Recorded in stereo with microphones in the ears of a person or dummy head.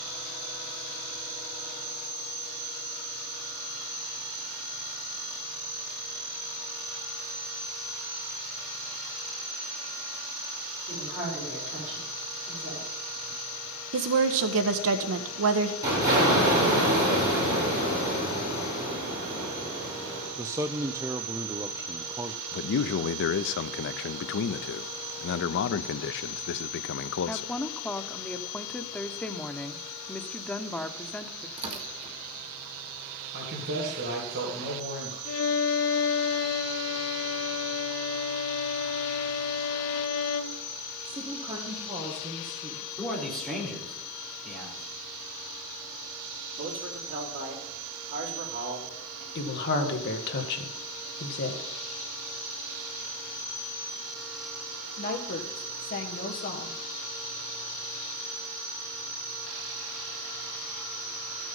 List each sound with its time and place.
10.9 s a woman speaking: 5° right (ahead or behind), 4.5 m
13.9 s a woman speaking: 75° right (ahead or behind), 1.0 m
15.8 s an explosion: 20° right (ahead or behind), 6 m
20.4 s a man speaking: 15° right (ahead or behind), 0.5 m
22.5 s a man speaking: 65° left (ahead or behind), 0.5 m
27.3 s a woman speaking: 10° left (ahead or behind), 0.7 m
31.6 s tearing paper: 35° right (ahead or behind), 1.3 m
33.3 s a man speaking: 60° right (ahead or behind), 2.5 m
35.2 s a violin: 80° left, 0.8 m
41.0 s a woman speaking: 25° right (ahead or behind), 1.7 m
43.0 s a man speaking: centre (ahead or behind), 3.5 m
46.6 s a man speaking: 60° right (ahead or behind), 3.5 m
49.4 s a woman speaking: 55° left (ahead or behind), 1.7 m
55.0 s a woman speaking: 45° left (ahead or behind), 1.4 m